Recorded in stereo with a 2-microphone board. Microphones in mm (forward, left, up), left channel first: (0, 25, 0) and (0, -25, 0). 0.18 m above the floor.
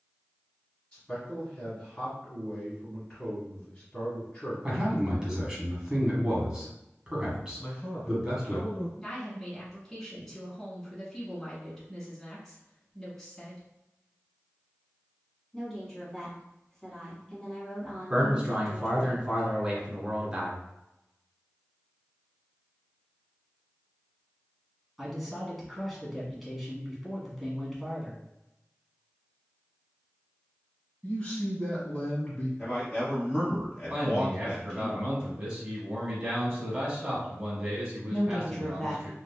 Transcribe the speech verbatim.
Speckle had hopped away from a toad with a startled chirp. I have in my possession a thing that was, perhaps, Uh-huh. the best way. Oh, I have made application to a home for the feeble minded, Missus Max, Noakes said. "No danger of that," said I, and then I wrote on Vern was drawing farther and farther away from the world about him. I decided to crush the deputation before the thing went farther. You see that land be Have I ever murmured at Finally, aught after that about a month of this, he wore me down so that I stopped him one day as he was No passing danger of along the that. street.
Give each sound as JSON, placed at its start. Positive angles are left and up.
{"t": 0.9, "sound": "a man speaking", "side_deg": 15, "distance_m": 1.5}
{"t": 4.6, "sound": "a man speaking", "side_deg": -15, "distance_m": 1.4}
{"t": 7.6, "sound": "a man speaking", "side_deg": 35, "distance_m": 1.5}
{"t": 9.0, "sound": "a woman speaking", "side_deg": 5, "distance_m": 1.4}
{"t": 15.5, "sound": "a woman speaking", "side_deg": 10, "distance_m": 2.0}
{"t": 18.1, "sound": "a man speaking", "side_deg": -20, "distance_m": 1.9}
{"t": 25.0, "sound": "a man speaking", "side_deg": 0, "distance_m": 1.3}
{"t": 31.0, "sound": "a man speaking", "side_deg": 25, "distance_m": 1.1}
{"t": 32.6, "sound": "a man speaking", "side_deg": 15, "distance_m": 1.4}
{"t": 33.9, "sound": "a man speaking", "side_deg": -20, "distance_m": 1.1}
{"t": 38.1, "sound": "a woman speaking", "side_deg": 5, "distance_m": 1.0}